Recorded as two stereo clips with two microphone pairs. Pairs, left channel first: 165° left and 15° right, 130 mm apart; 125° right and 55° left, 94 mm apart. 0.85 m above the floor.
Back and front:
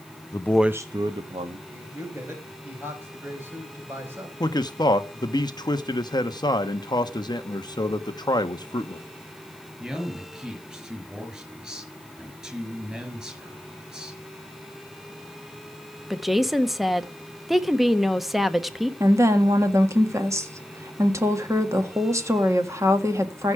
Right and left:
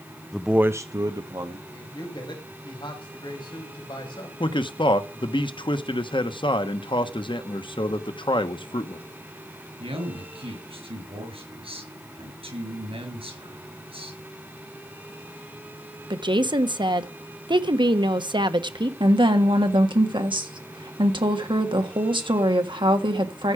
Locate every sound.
0.3 s a man speaking: 155° left, 0.6 m; by 1.6 s 15° left, 1.5 m
1.7 s a man speaking: 90° right, 5 m
4.4 s a man speaking: 145° right, 1.0 m
9.8 s a man speaking: 65° left, 6 m
16.1 s a woman speaking: 70° left, 0.9 m
19.0 s a woman speaking: 45° left, 1.7 m